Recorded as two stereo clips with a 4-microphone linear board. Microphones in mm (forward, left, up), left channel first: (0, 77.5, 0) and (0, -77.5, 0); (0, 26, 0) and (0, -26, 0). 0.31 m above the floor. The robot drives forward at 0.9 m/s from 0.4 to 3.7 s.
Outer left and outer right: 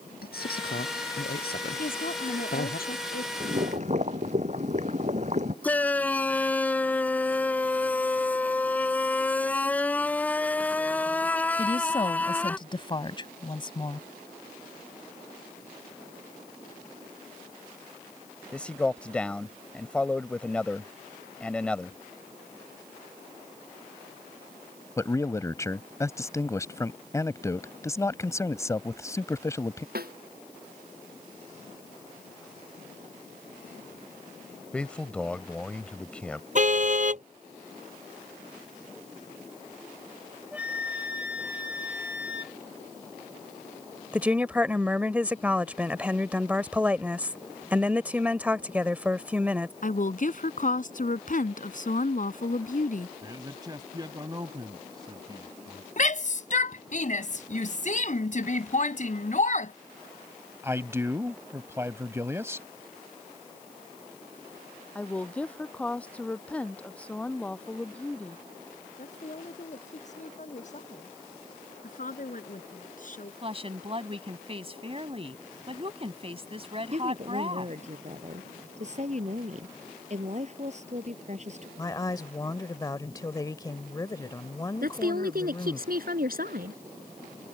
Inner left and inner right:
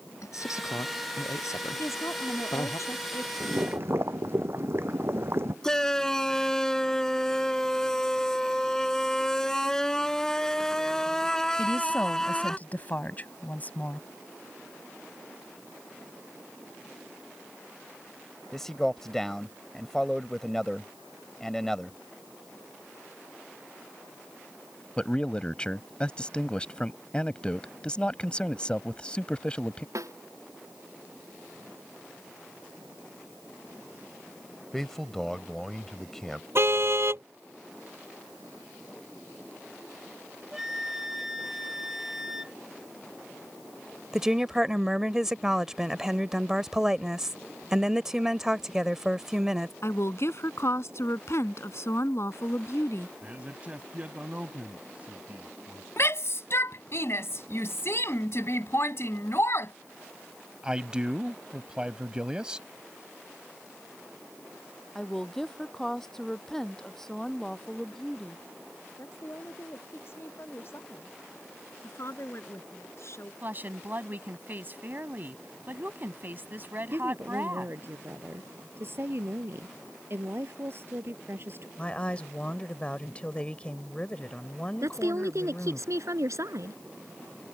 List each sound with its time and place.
0.2 s a man speaking: 80° left; by 2.8 s 85° left
1.8 s a woman speaking: 65° left (ahead or behind); by 3.3 s 75° left (ahead or behind)
3.4 s boiling: 50° right (ahead or behind)
5.6 s a shout: 10° left (ahead or behind)
11.6 s a woman speaking: 30° left (ahead or behind)
18.5 s a man speaking: 10° left (ahead or behind)
25.0 s a man speaking: 20° left (ahead or behind)
29.9 s a snare drum: 80° right
34.7 s a man speaking: 5° left (ahead or behind)
36.5 s a car horn: 55° right (ahead or behind)
40.5 s a flute: 10° right (ahead or behind)
44.1 s a woman speaking: 10° right (ahead or behind)
49.8 s a woman speaking: 60° left (ahead or behind)
53.2 s a man speaking: 25° right (ahead or behind)
56.0 s a shout: 55° left (ahead or behind)
60.6 s a man speaking: 15° right (ahead or behind)
65.0 s a woman speaking: 5° left (ahead or behind)
69.0 s a woman speaking: 50° left (ahead or behind)
71.8 s a woman speaking: 60° left (ahead or behind)
73.4 s a woman speaking: 40° right (ahead or behind)
76.9 s a woman speaking: 50° right (ahead or behind)
81.8 s a woman speaking: 25° left (ahead or behind)
84.8 s a woman speaking: 70° right (ahead or behind)